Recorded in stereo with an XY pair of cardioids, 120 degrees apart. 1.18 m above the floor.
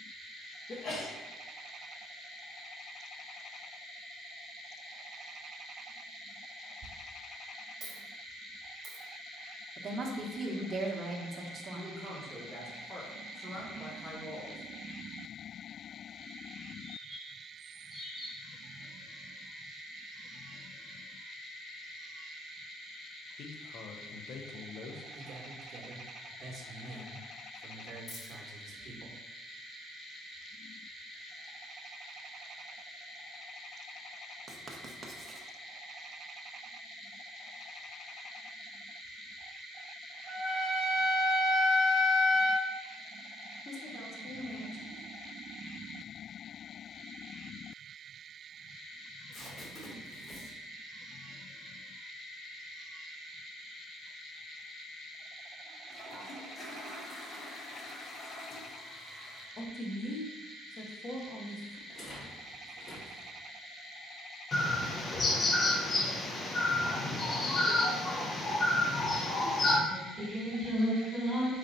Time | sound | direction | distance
0.7 | a sneeze | 40° left | 1.2 m
6.8 | a dropped coin | 35° right | 1.4 m
9.8 | a woman speaking | 35° right | 1.1 m
11.7 | a man speaking | 15° left | 1.5 m
16.8 | a bird | 15° left | 1.6 m
23.4 | a man speaking | 60° left | 0.7 m
25.1 | a man speaking | 45° right | 1.2 m
28.1 | a dropped coin | 50° left | 1.5 m
34.5 | writing | 25° right | 0.8 m
40.3 | a trumpet | 40° right | 1.1 m
43.6 | a woman speaking | 25° left | 1.5 m
49.3 | tape being pulled | 30° left | 1.9 m
55.9 | a toilet flushing | 35° left | 1.1 m
59.6 | a woman speaking | 40° left | 1.3 m
61.9 | a rattle | 30° left | 1.6 m
64.5 | a bird | 30° left | 0.8 m
69.9 | singing | 15° left | 1.8 m